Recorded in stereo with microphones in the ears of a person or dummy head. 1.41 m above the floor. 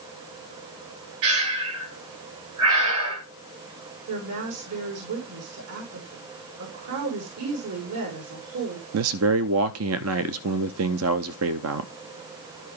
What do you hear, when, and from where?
1.2 s breathing: 65° right (ahead or behind), 2.5 m
4.1 s a woman speaking: 85° right, 4.5 m
8.9 s a man speaking: 70° right (ahead or behind), 0.7 m